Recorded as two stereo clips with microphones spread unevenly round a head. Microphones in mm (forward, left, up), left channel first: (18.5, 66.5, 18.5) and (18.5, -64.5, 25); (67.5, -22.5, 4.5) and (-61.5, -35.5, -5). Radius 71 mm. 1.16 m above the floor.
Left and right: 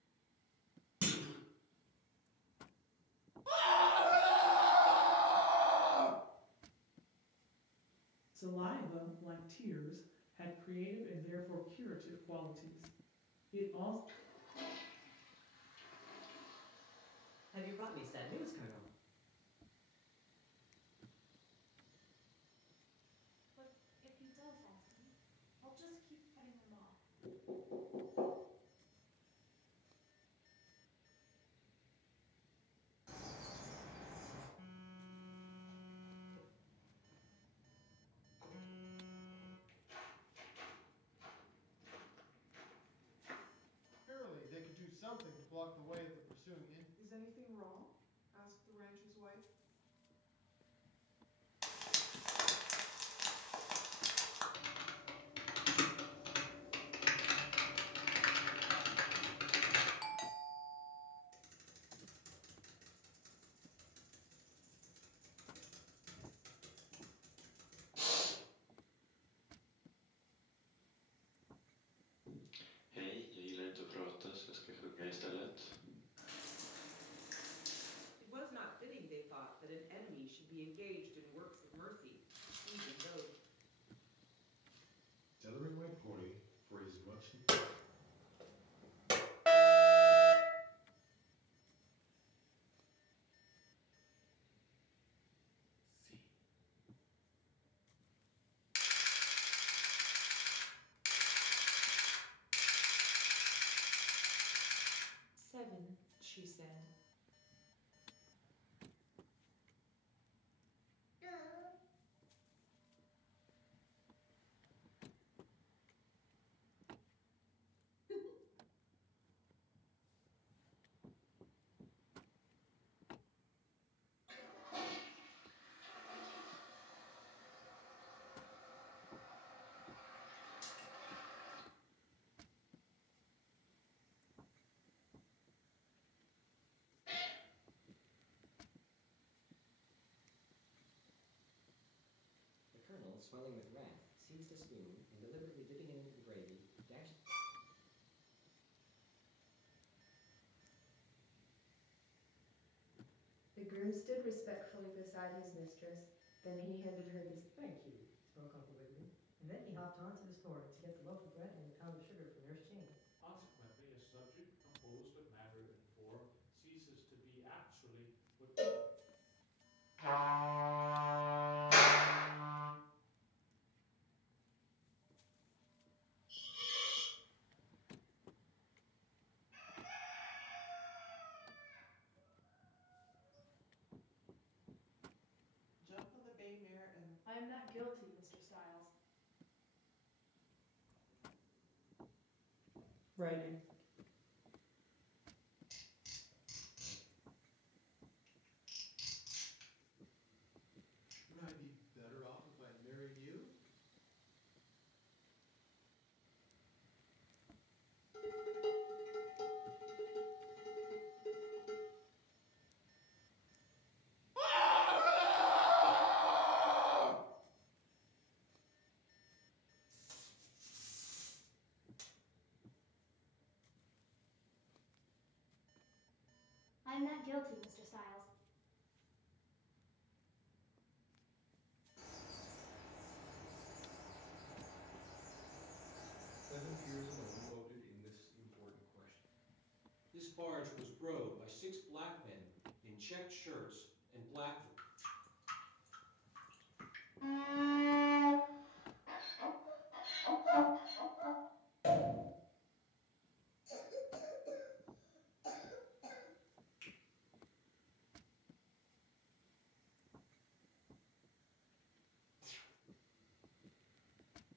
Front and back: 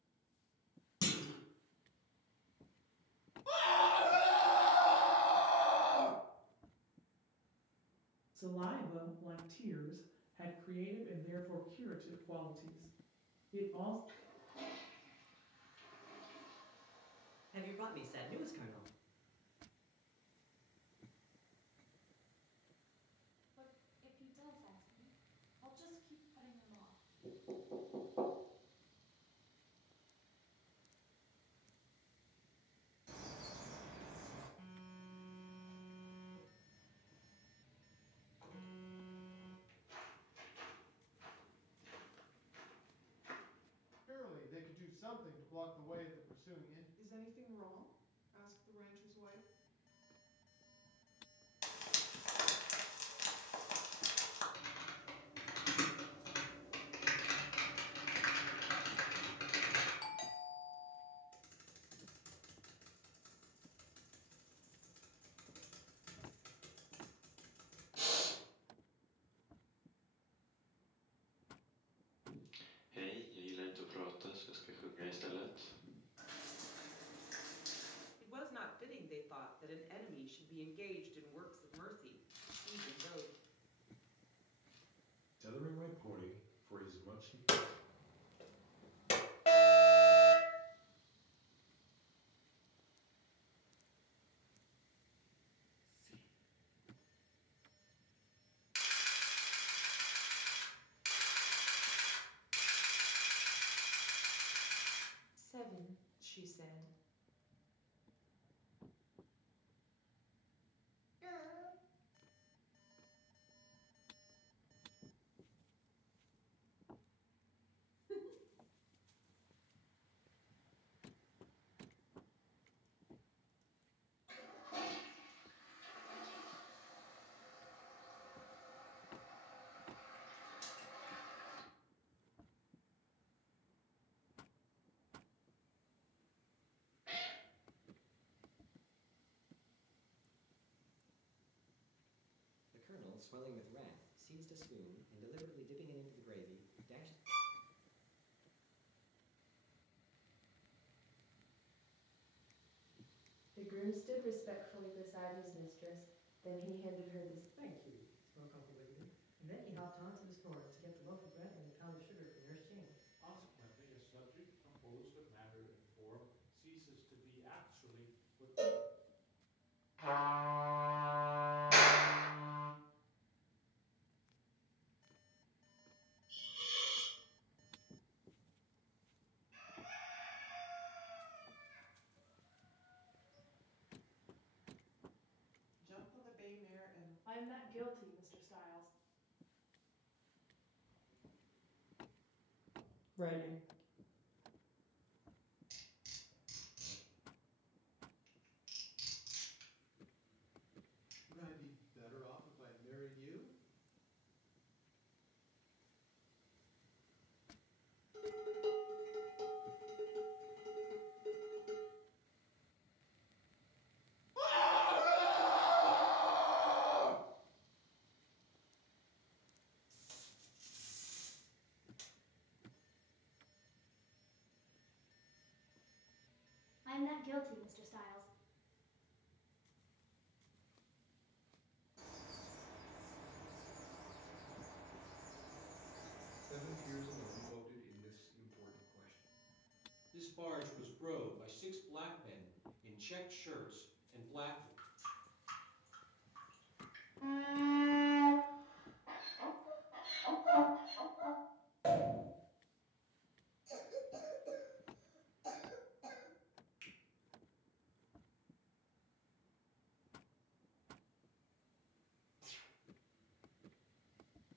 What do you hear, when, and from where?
1.0 s a clunk: 20° right, 0.6 m
3.5 s a scream: 40° right, 0.9 m
8.3 s a woman speaking: 125° left, 0.7 m
14.1 s a toilet flushing: 90° left, 0.5 m
17.5 s a man speaking: 155° right, 0.9 m
23.6 s a woman speaking: 120° right, 1.3 m
27.2 s knocking: 110° left, 0.9 m
33.1 s a bird: 175° right, 1.4 m
34.6 s a phone buzzing: 60° left, 1.0 m
39.7 s footsteps: 120° left, 1.9 m; by 44.0 s 40° right, 1.4 m
44.1 s a man speaking: 80° left, 0.9 m
47.0 s a woman speaking: 170° right, 1.0 m
51.6 s frying: straight ahead, 0.6 m
54.5 s typing on a keyboard: 65° left, 0.5 m
60.0 s a doorbell: straight ahead, 0.6 m
61.3 s typing on a keyboard: 75° right, 0.8 m
68.0 s breathing: 140° right, 1.3 m
72.3 s singing: 95° left, 0.8 m
76.2 s dripping: 95° left, 1.5 m
78.2 s a woman speaking: 80° right, 0.9 m
82.3 s crumpling: 40° right, 0.7 m
85.4 s a man speaking: 110° right, 0.7 m
87.5 s hammering: 35° right, 0.7 m
89.5 s an alarm: 10° right, 0.7 m
95.5 s whispering: 145° left, 1.9 m
98.8 s a camera shutter: 95° left, 0.7 m
105.4 s a woman speaking: 55° right, 0.8 m
111.2 s a child speaking: 95° left, 0.7 m
118.1 s a giggle: 85° left, 0.6 m
124.3 s a toilet flushing: 35° right, 0.9 m
130.6 s a dropped coin: 150° left, 1.1 m
137.1 s a cat meowing: 105° left, 0.5 m
142.7 s a man speaking: 140° right, 0.6 m
147.3 s a violin: 150° right, 0.5 m
153.6 s a woman speaking: 100° left, 0.8 m
157.6 s a man speaking: 165° right, 1.1 m
163.2 s a man speaking: 130° left, 1.4 m
168.6 s a cowbell: 115° left, 0.7 m
170.0 s a trumpet: 90° left, 1.0 m
171.7 s a clap: 140° left, 1.8 m
176.3 s a hiss: 170° left, 1.5 m
179.5 s a bird: 170° right, 1.3 m
185.8 s a woman speaking: 140° left, 1.8 m
187.2 s a woman speaking: 105° left, 1.4 m
190.8 s writing: 20° right, 0.6 m
195.7 s cutlery clinking: straight behind, 1.2 m
201.3 s a man speaking: 90° left, 1.4 m
208.1 s dishes clattering: 145° left, 1.5 m
214.4 s a scream: 15° right, 0.6 m
219.9 s tape being pulled: 150° right, 1.0 m
226.8 s a woman speaking: 160° left, 1.2 m
232.0 s a bird: 125° left, 1.3 m
236.5 s a man speaking: 145° right, 1.1 m
240.1 s a man speaking: 135° right, 1.2 m
244.8 s a running tap: 120° left, 1.1 m
247.2 s a shout: 105° left, 1.1 m
251.8 s a pop: 110° left, 1.5 m
253.7 s a cough: 140° left, 1.5 m
256.8 s a finger snap: 160° left, 1.1 m
262.4 s a gunshot: 140° right, 1.3 m